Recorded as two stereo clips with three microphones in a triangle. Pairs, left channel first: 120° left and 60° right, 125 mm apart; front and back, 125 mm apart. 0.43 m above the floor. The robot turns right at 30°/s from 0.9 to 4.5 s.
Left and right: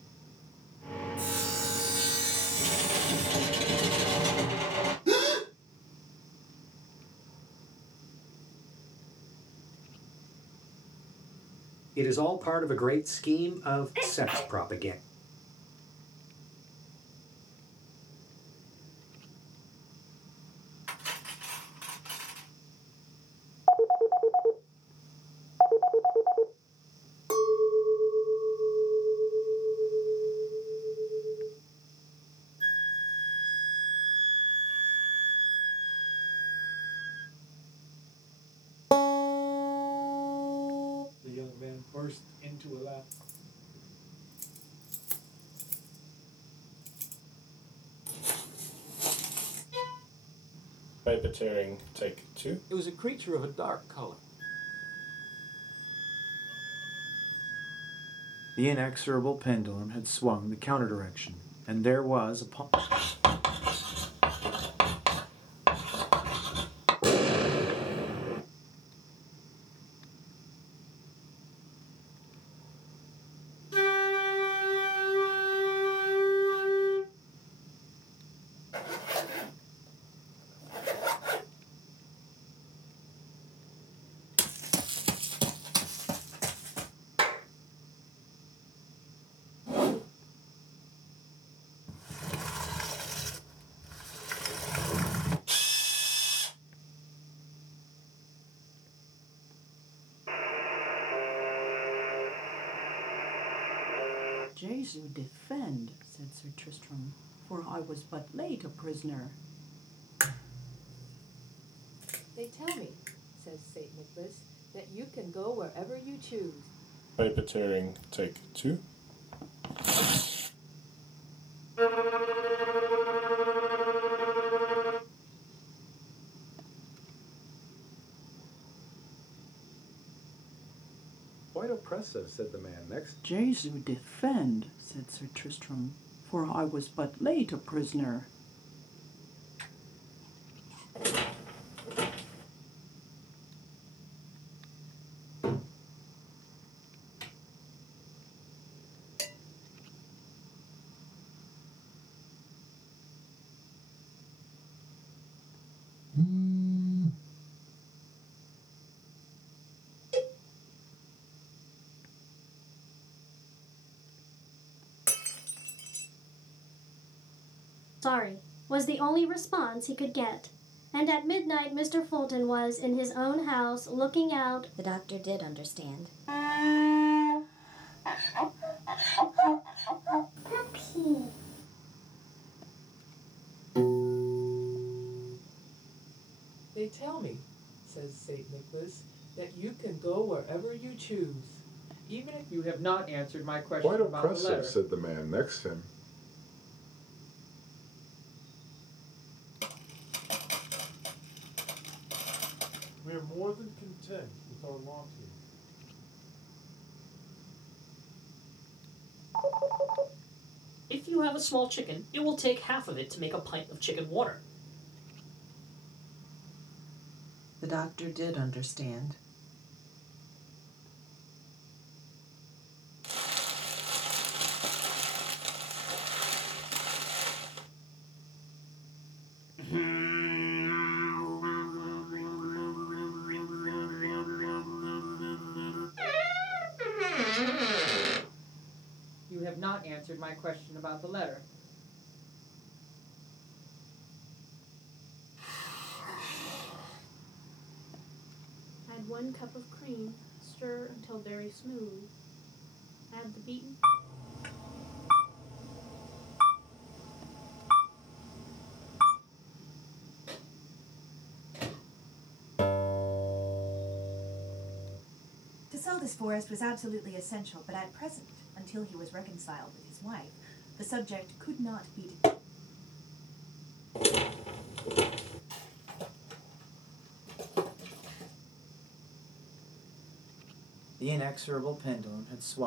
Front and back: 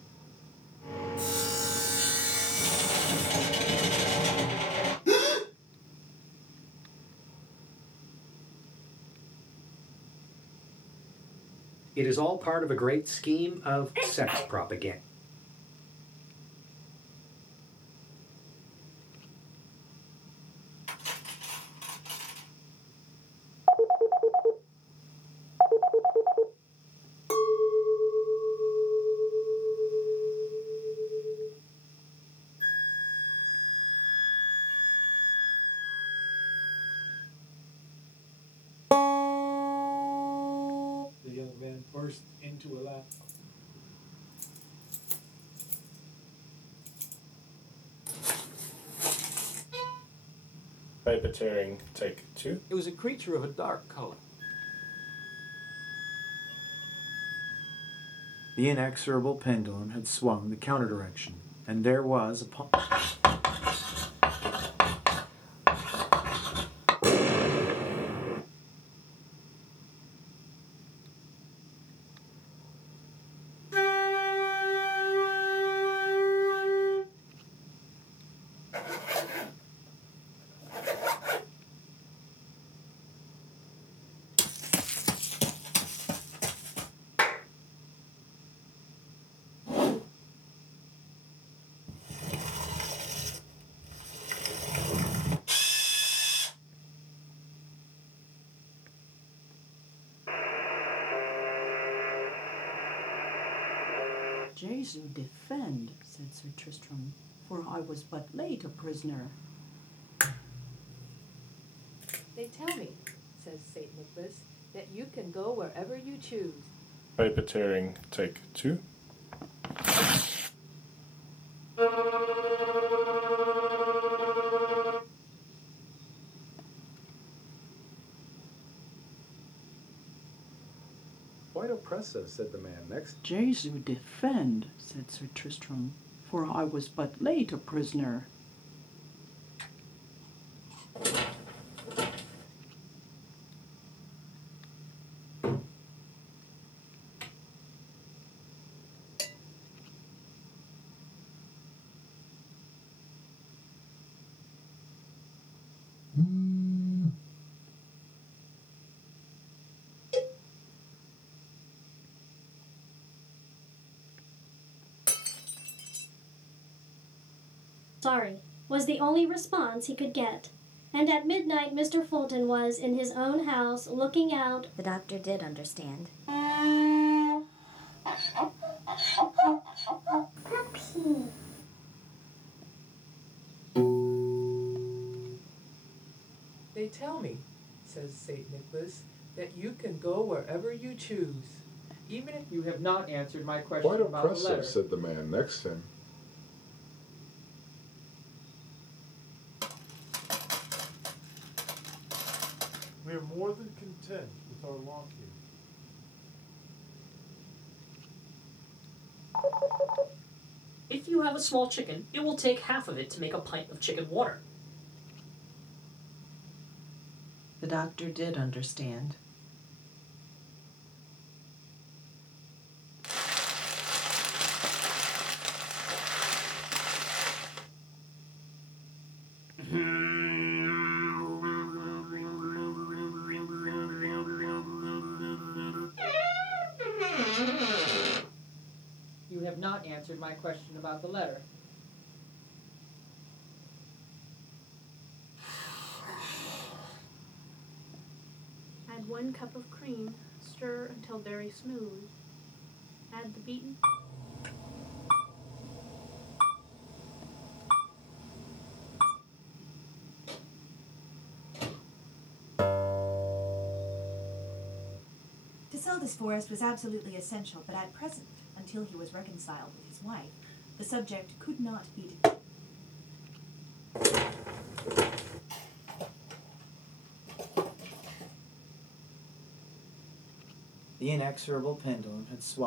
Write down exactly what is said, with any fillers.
It is all part of a great scheme of sex propaganda. Burst into a lap. Paper tearing, take two. It was a creature of a dark color. The inexorable pendulum had swung the counter direction, and there was upon. Jesu defend, said Sir Tristram, for I was but late a prisoner. They tell me, says Saint Nicholas, that you can go wherever you choose. Paper tearing, take two. Quite oppressive, said the man next. Jesu defend, said Sir Tristram, for I was but late a prisoner. Sorry, was the only response he could get. And at midnight, Mister Fulton was in his own house looking out. The doctor did understand. Puppy. They tell me, says Saint Nicholas, that you can go wherever you choose. Even if you have not answered my question Quite about the letter. Quite oppressive, said the man next to him. We are more than content with our lot here. If you have a small chicken, it will take half of it to make a pint of chicken water. The doctor did understand. You have not answered my question about the letter. Add one cup of cream. Stir until very smooth. Add the beaten. To sell this forest was absolutely essential, but at present, until he was reconciled with his wife, the subject could not be detected. The inexorable pendulum had swung.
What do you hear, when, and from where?
1.2 s sawing: 135° right, 2.0 m; by 3.6 s 65° right, 2.0 m
2.6 s dishes clattering: 55° right, 2 m; by 5.0 s 5° left, 2 m
5.1 s a gasp: 25° right, 1.2 m
12.0 s a man speaking: 70° left, 1.3 m
13.9 s a sneeze: 130° right, 0.7 m
20.9 s cutlery clinking: 15° left, 3.5 m
23.7 s a phone ringing: 140° left, 0.7 m
27.3 s a clink: 20° right, 1.0 m
32.6 s a flute: 30° right, 3 m
38.9 s a guitar: 130° left, 0.9 m
41.2 s a man speaking: 25° right, 3 m
43.1 s keys jangling: 30° left, 1.0 m
48.1 s footsteps: 90° left, 1.1 m; by 49.6 s 65° left, 1.8 m
49.7 s a violin: 90° left, 2.5 m
51.1 s tearing paper: 65° right, 1.6 m
52.7 s a man speaking: 35° right, 0.9 m
54.4 s a flute: 20° left, 3.5 m
58.6 s a man speaking: 55° left, 0.8 m
62.7 s writing: 70° right, 1.4 m
67.0 s an explosion: 105° right, 1.3 m
73.7 s a flute: 70° left, 1.3 m
78.7 s a zipper: 60° left, 1.1 m
84.4 s running footsteps: 135° right, 0.8 m; by 86.9 s 10° left, 2.5 m
87.2 s a clap: 75° right, 1.1 m
89.7 s a whoosh: 20° right, 3.5 m
91.9 s a sliding door: 155° right, 0.6 m
95.5 s a drill: 25° right, 2.5 m
100.3 s a buzzer: 35° right, 2 m
104.6 s a woman speaking: 10° right, 1.2 m
110.2 s a crack: 45° right, 1.2 m
112.4 s a woman speaking: 100° right, 1.5 m
117.2 s tearing paper: 100° right, 0.5 m
121.8 s a violin: 45° left, 0.9 m
131.6 s a man speaking: 160° left, 0.8 m
133.2 s a woman speaking: 70° left, 0.8 m
139.6 s a squeak: 35° right, 3 m
140.9 s a rattle: 45° left, 1.8 m
145.4 s a cupboard door: 70° left, 1.5 m
149.2 s dishes clattering: 55° left, 2.5 m
156.1 s a phone buzzing: 25° right, 2.5 m
160.1 s a cowbell: 25° right, 3.5 m
165.1 s breaking glass: 50° left, 1.5 m
168.0 s a woman speaking: 170° left, 1.0 m
174.8 s a woman speaking: 65° right, 1.0 m
176.3 s a shout: 170° right, 1.1 m
180.4 s a child speaking: 60° left, 1.9 m
183.8 s a piano: 15° right, 1.7 m
186.8 s a woman speaking: 90° left, 2.5 m
192.5 s a woman speaking: 40° left, 1.6 m
193.8 s a man speaking: straight ahead, 1.4 m
199.6 s a dropped coin: 120° left, 0.9 m
203.0 s a man speaking: 115° left, 1.2 m
209.3 s a phone ringing: 70° right, 1.1 m
210.9 s a man speaking: 65° left, 2.5 m
217.6 s a woman speaking: 70° right, 1.4 m
223.0 s crumpling: 95° right, 0.7 m
229.6 s singing: 145° left, 1.0 m
236.0 s a squeak: 30° left, 1.3 m
239.3 s a woman speaking: straight ahead, 1.8 m
245.4 s a hiss: 30° left, 3.5 m
248.9 s a woman speaking: 80° left, 1.4 m
253.8 s a camera shutter: 40° left, 3 m
260.3 s a microwave: 15° left, 2 m
262.6 s a guitar: 115° left, 0.8 m
265.7 s a woman speaking: 5° left, 3.5 m
272.2 s tapping: 90° left, 1.5 m
273.9 s a rattle: 120° left, 0.7 m
275.5 s a rattle: 20° right, 2.5 m
281.0 s a man speaking: 20° right, 1.8 m